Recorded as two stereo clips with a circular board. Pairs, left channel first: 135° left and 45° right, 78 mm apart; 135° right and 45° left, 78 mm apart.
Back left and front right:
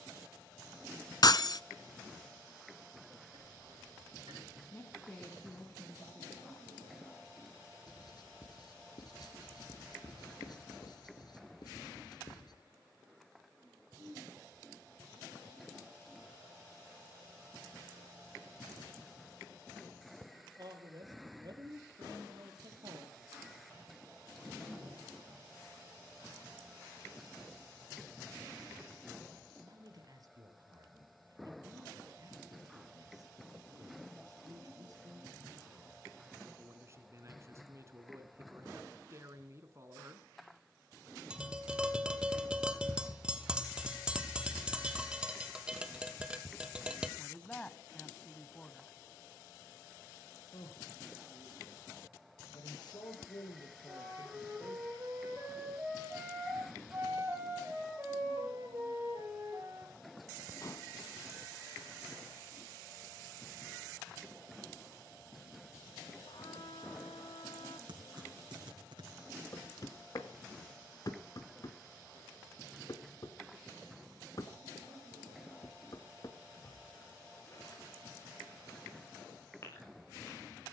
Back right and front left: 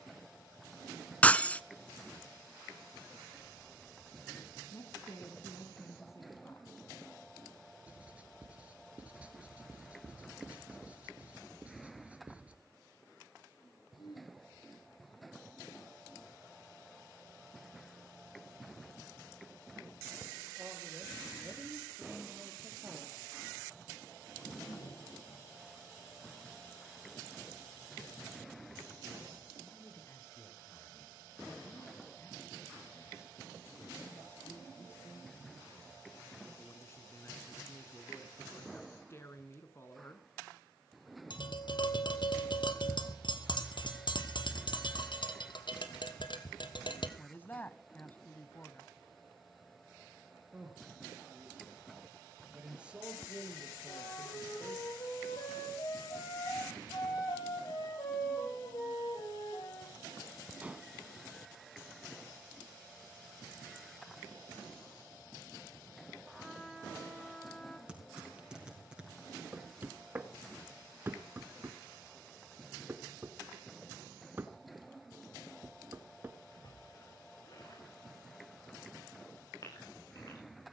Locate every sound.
1.2 s breaking glass: 155° left, 0.7 m
3.3 s ticking: 40° right, 6 m
4.7 s a woman speaking: 170° right, 2.5 m
7.9 s writing: 115° left, 3 m
14.0 s throat clearing: 110° right, 6.5 m
20.6 s a man speaking: 15° right, 5 m
24.4 s a drawer: 140° right, 7.5 m
29.6 s a man speaking: 80° right, 4.5 m
36.6 s a man speaking: 85° right, 2.5 m
41.3 s tapping: 120° right, 1.8 m
47.2 s a man speaking: 165° right, 1.1 m
50.5 s a man speaking: 120° left, 4.5 m
53.9 s a flute: 110° right, 9 m
60.6 s dishes clattering: 110° left, 1.0 m
66.3 s a trumpet: 135° left, 2 m
67.9 s tearing paper: 35° right, 6.5 m
69.5 s knocking: 105° left, 1.5 m
76.5 s a splash: 175° right, 8 m
79.6 s a gasp: 170° right, 9 m